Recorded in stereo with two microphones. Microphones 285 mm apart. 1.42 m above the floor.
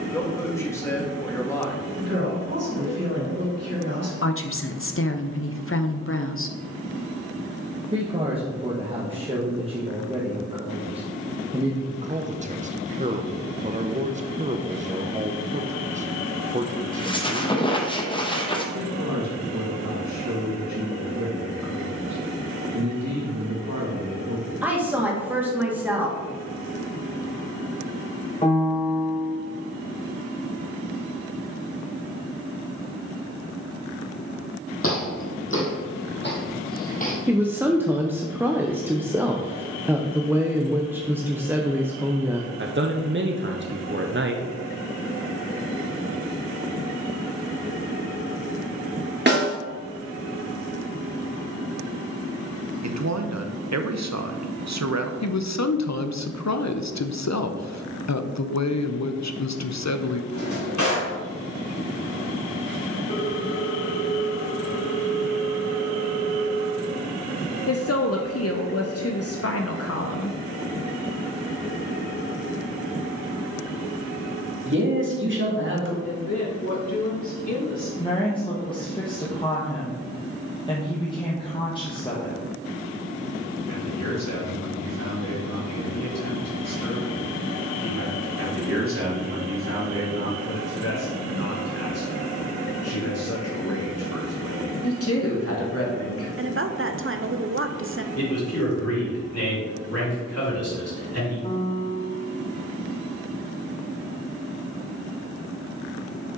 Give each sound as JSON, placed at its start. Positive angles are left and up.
{"t": 0.1, "sound": "a man speaking", "side_deg": 10, "distance_m": 1.7}
{"t": 2.0, "sound": "a woman speaking", "side_deg": -55, "distance_m": 3.0}
{"t": 4.2, "sound": "a woman speaking", "side_deg": 50, "distance_m": 0.7}
{"t": 7.9, "sound": "a man speaking", "side_deg": -20, "distance_m": 1.1}
{"t": 11.9, "sound": "a man speaking", "side_deg": -25, "distance_m": 0.7}
{"t": 16.9, "sound": "a squeak", "side_deg": 15, "distance_m": 0.9}
{"t": 18.7, "sound": "a man speaking", "side_deg": -75, "distance_m": 2.0}
{"t": 24.6, "sound": "a woman speaking", "side_deg": -5, "distance_m": 1.9}
{"t": 28.4, "sound": "a piano", "side_deg": 20, "distance_m": 1.5}
{"t": 34.8, "sound": "footsteps", "side_deg": 50, "distance_m": 2.0}
{"t": 37.3, "sound": "a woman speaking", "side_deg": -10, "distance_m": 0.6}
{"t": 42.6, "sound": "a man speaking", "side_deg": -40, "distance_m": 0.6}
{"t": 49.3, "sound": "a snare drum", "side_deg": -40, "distance_m": 1.6}
{"t": 52.8, "sound": "a man speaking", "side_deg": -70, "distance_m": 0.7}
{"t": 55.2, "sound": "a woman speaking", "side_deg": 70, "distance_m": 0.6}
{"t": 60.3, "sound": "a drawer", "side_deg": 75, "distance_m": 3.0}
{"t": 63.1, "sound": "a ringtone", "side_deg": 40, "distance_m": 1.9}
{"t": 67.7, "sound": "a woman speaking", "side_deg": 55, "distance_m": 0.6}
{"t": 74.7, "sound": "a man speaking", "side_deg": -45, "distance_m": 1.8}
{"t": 76.0, "sound": "a woman speaking", "side_deg": 85, "distance_m": 2.5}
{"t": 78.0, "sound": "a woman speaking", "side_deg": 15, "distance_m": 1.1}
{"t": 83.7, "sound": "a man speaking", "side_deg": 65, "distance_m": 2.5}
{"t": 88.4, "sound": "a man speaking", "side_deg": -50, "distance_m": 2.5}
{"t": 90.5, "sound": "a man speaking", "side_deg": 60, "distance_m": 0.9}
{"t": 94.8, "sound": "a woman speaking", "side_deg": 55, "distance_m": 1.5}
{"t": 96.4, "sound": "a woman speaking", "side_deg": -45, "distance_m": 0.6}
{"t": 98.2, "sound": "a man speaking", "side_deg": 60, "distance_m": 3.5}
{"t": 101.4, "sound": "a piano", "side_deg": 20, "distance_m": 0.8}